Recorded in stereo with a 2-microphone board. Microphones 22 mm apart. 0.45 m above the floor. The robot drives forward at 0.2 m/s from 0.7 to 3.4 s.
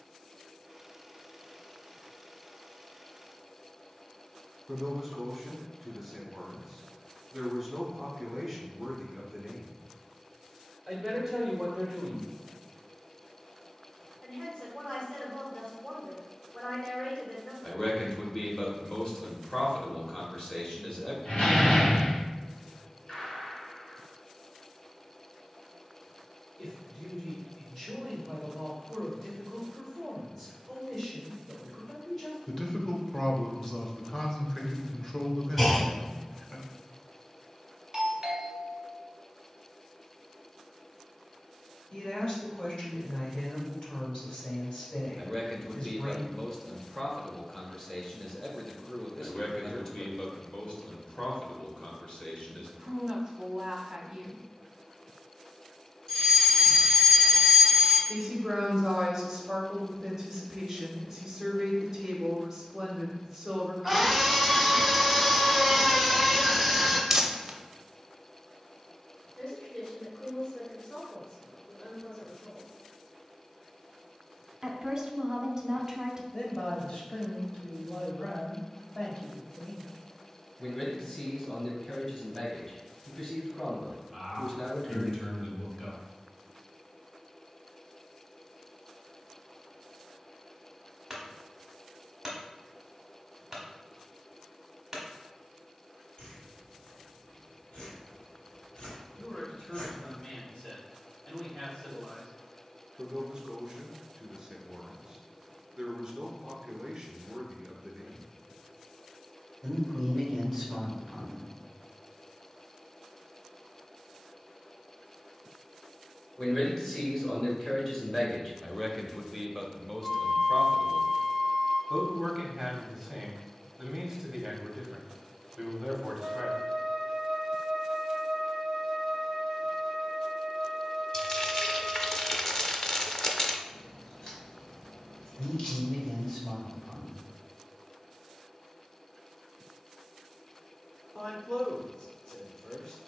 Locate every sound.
4.7 s a man speaking: 5° left (ahead or behind), 1.4 m
10.9 s a man speaking: 15° left (ahead or behind), 1.6 m
14.2 s a woman speaking: 40° left (ahead or behind), 1.6 m
17.6 s a man speaking: 35° left (ahead or behind), 1.3 m
21.2 s a door slam: 60° left (ahead or behind), 1.6 m
23.1 s a gunshot: 40° left (ahead or behind), 2.0 m
26.6 s a man speaking: 15° left (ahead or behind), 1.6 m
32.5 s a man speaking: 25° left (ahead or behind), 0.8 m
35.6 s a clunk: 20° left (ahead or behind), 1.2 m
37.9 s a doorbell: 20° right (ahead or behind), 1.7 m
41.9 s a woman speaking: 55° left (ahead or behind), 2.0 m
45.2 s a man speaking: 30° left (ahead or behind), 0.9 m
49.2 s a man speaking: 50° left (ahead or behind), 1.2 m
52.8 s a woman speaking: 20° right (ahead or behind), 1.0 m
56.1 s a fire alarm: 20° left (ahead or behind), 1.7 m
58.1 s a woman speaking: 5° right (ahead or behind), 0.9 m
63.8 s a scream: 10° left (ahead or behind), 1.2 m
67.1 s crumpling: 20° right (ahead or behind), 0.5 m
69.4 s a woman speaking: 40° left (ahead or behind), 1.4 m
74.6 s a woman speaking: 25° right (ahead or behind), 0.7 m
76.3 s a man speaking: 60° left (ahead or behind), 1.6 m
80.6 s a man speaking: 30° left (ahead or behind), 1.9 m
84.1 s a man speaking: 25° left (ahead or behind), 1.6 m
91.1 s a clunk: 15° right (ahead or behind), 1.3 m
96.2 s a whoosh: 55° left (ahead or behind), 1.7 m
99.1 s a man speaking: 30° left (ahead or behind), 1.3 m
103.0 s a man speaking: 30° right (ahead or behind), 1.0 m
109.6 s a man speaking: 15° left (ahead or behind), 1.5 m
116.4 s a man speaking: 25° left (ahead or behind), 1.5 m
118.6 s a man speaking: 10° left (ahead or behind), 0.7 m
120.0 s a flute: 80° left, 0.8 m
121.9 s a man speaking: 5° right (ahead or behind), 0.9 m
126.2 s a flute: 20° right (ahead or behind), 0.7 m
131.1 s frying: 35° left (ahead or behind), 0.5 m
133.7 s a crack: 45° left (ahead or behind), 1.7 m
135.4 s a man speaking: 15° left (ahead or behind), 1.8 m
141.2 s a man speaking: 30° left (ahead or behind), 1.0 m